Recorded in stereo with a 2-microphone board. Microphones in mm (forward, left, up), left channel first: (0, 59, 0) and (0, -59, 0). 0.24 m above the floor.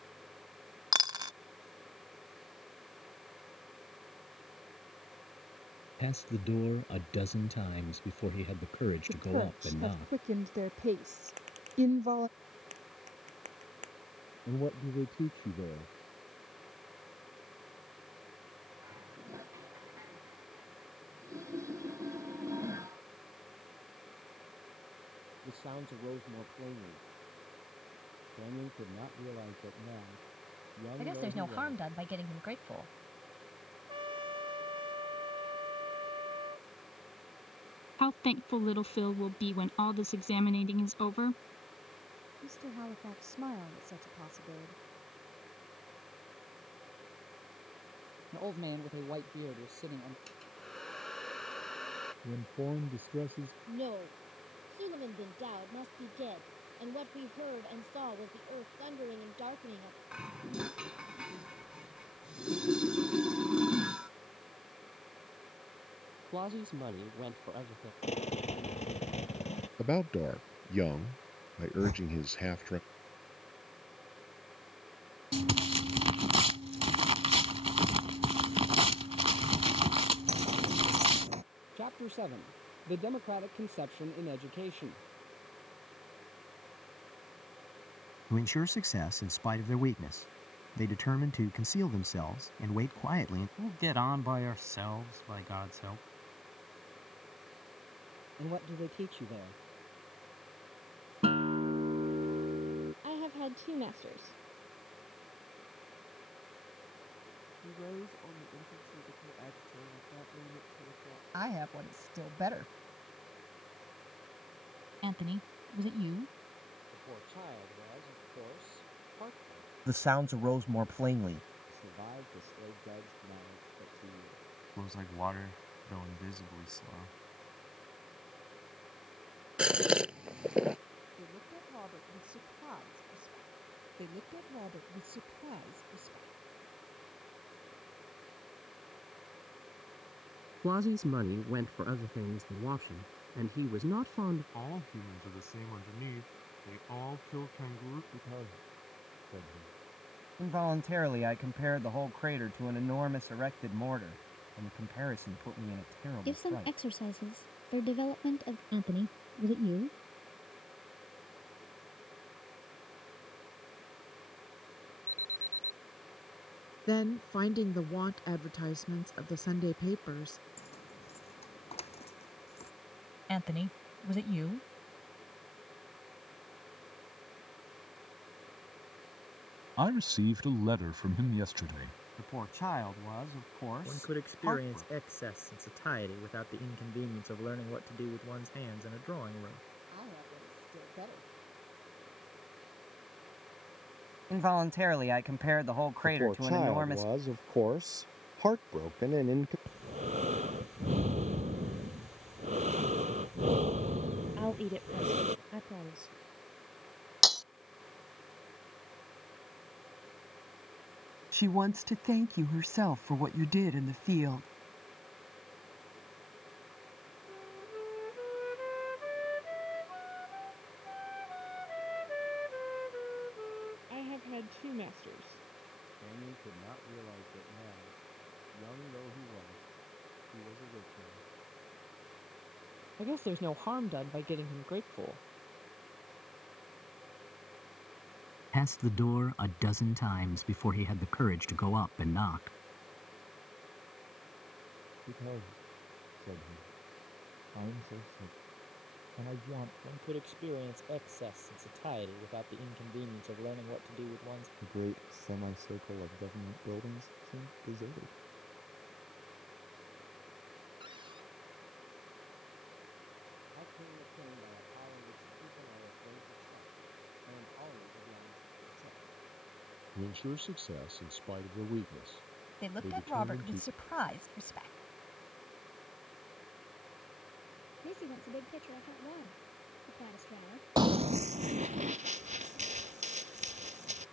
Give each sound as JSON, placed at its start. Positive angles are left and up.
{"t": 0.9, "sound": "a dropped coin", "side_deg": -35}
{"t": 6.0, "sound": "a man speaking", "side_deg": 65}
{"t": 9.1, "sound": "a woman speaking", "side_deg": -80}
{"t": 11.3, "sound": "tapping", "side_deg": -80}
{"t": 14.5, "sound": "a man speaking", "side_deg": 40}
{"t": 18.8, "sound": "dishes clattering", "side_deg": -25}
{"t": 25.4, "sound": "a man speaking", "side_deg": -50}
{"t": 28.4, "sound": "a man speaking", "side_deg": -65}
{"t": 31.0, "sound": "a woman speaking", "side_deg": -15}
{"t": 33.9, "sound": "a trumpet", "side_deg": -45}
{"t": 38.0, "sound": "a woman speaking", "side_deg": 60}
{"t": 42.4, "sound": "a woman speaking", "side_deg": -25}
{"t": 48.3, "sound": "a man speaking", "side_deg": -30}
{"t": 50.3, "sound": "a hair dryer", "side_deg": 5}
{"t": 52.2, "sound": "a man speaking", "side_deg": -15}
{"t": 53.7, "sound": "a woman speaking", "side_deg": -80}
{"t": 60.1, "sound": "dishes clattering", "side_deg": -10}
{"t": 66.3, "sound": "a woman speaking", "side_deg": -40}
{"t": 68.0, "sound": "a rattle", "side_deg": 70}
{"t": 69.8, "sound": "a man speaking", "side_deg": 10}
{"t": 71.8, "sound": "a whoosh", "side_deg": -70}
{"t": 75.3, "sound": "tearing paper", "side_deg": -60}
{"t": 80.3, "sound": "keys jangling", "side_deg": -65}
{"t": 81.8, "sound": "a man speaking", "side_deg": -80}
{"t": 88.3, "sound": "a man speaking", "side_deg": 25}
{"t": 93.6, "sound": "a man speaking", "side_deg": -25}
{"t": 98.4, "sound": "a man speaking", "side_deg": -75}
{"t": 101.2, "sound": "a guitar", "side_deg": -60}
{"t": 103.0, "sound": "a woman speaking", "side_deg": -75}
{"t": 107.6, "sound": "a woman speaking", "side_deg": 20}
{"t": 111.3, "sound": "a woman speaking", "side_deg": -30}
{"t": 115.0, "sound": "a woman speaking", "side_deg": -50}
{"t": 116.9, "sound": "a man speaking", "side_deg": -45}
{"t": 119.9, "sound": "a man speaking", "side_deg": -25}
{"t": 121.7, "sound": "a man speaking", "side_deg": -70}
{"t": 124.8, "sound": "a man speaking", "side_deg": 5}
{"t": 129.6, "sound": "a gasp", "side_deg": -10}
{"t": 131.2, "sound": "a woman speaking", "side_deg": -10}
{"t": 134.0, "sound": "a woman speaking", "side_deg": -50}
{"t": 140.6, "sound": "a woman speaking", "side_deg": -30}
{"t": 144.5, "sound": "a man speaking", "side_deg": 25}
{"t": 148.1, "sound": "a man speaking", "side_deg": -35}
{"t": 150.4, "sound": "a man speaking", "side_deg": -25}
{"t": 156.2, "sound": "a woman speaking", "side_deg": 45}
{"t": 158.7, "sound": "a woman speaking", "side_deg": -40}
{"t": 165.1, "sound": "an alarm", "side_deg": 20}
{"t": 166.9, "sound": "a woman speaking", "side_deg": 35}
{"t": 170.6, "sound": "keys jangling", "side_deg": 60}
{"t": 173.3, "sound": "a woman speaking", "side_deg": 0}
{"t": 179.8, "sound": "a man speaking", "side_deg": -40}
{"t": 182.2, "sound": "a man speaking", "side_deg": 25}
{"t": 183.8, "sound": "a man speaking", "side_deg": 20}
{"t": 189.9, "sound": "a woman speaking", "side_deg": -50}
{"t": 194.3, "sound": "a man speaking", "side_deg": -20}
{"t": 196.1, "sound": "a man speaking", "side_deg": -30}
{"t": 199.7, "sound": "breathing", "side_deg": -80}
{"t": 204.4, "sound": "a woman speaking", "side_deg": -10}
{"t": 207.2, "sound": "breaking glass", "side_deg": -5}
{"t": 211.3, "sound": "a woman speaking", "side_deg": -25}
{"t": 217.3, "sound": "a flute", "side_deg": -5}
{"t": 223.9, "sound": "a woman speaking", "side_deg": -60}
{"t": 226.0, "sound": "a man speaking", "side_deg": -15}
{"t": 233.0, "sound": "a woman speaking", "side_deg": -20}
{"t": 238.5, "sound": "a man speaking", "side_deg": 25}
{"t": 245.1, "sound": "a man speaking", "side_deg": -70}
{"t": 249.8, "sound": "a man speaking", "side_deg": -65}
{"t": 254.6, "sound": "a man speaking", "side_deg": -80}
{"t": 260.8, "sound": "a cupboard door", "side_deg": -40}
{"t": 263.5, "sound": "a man speaking", "side_deg": -85}
{"t": 269.9, "sound": "a man speaking", "side_deg": -50}
{"t": 272.6, "sound": "a woman speaking", "side_deg": 10}
{"t": 277.8, "sound": "a woman speaking", "side_deg": 60}
{"t": 280.8, "sound": "running footsteps", "side_deg": -35}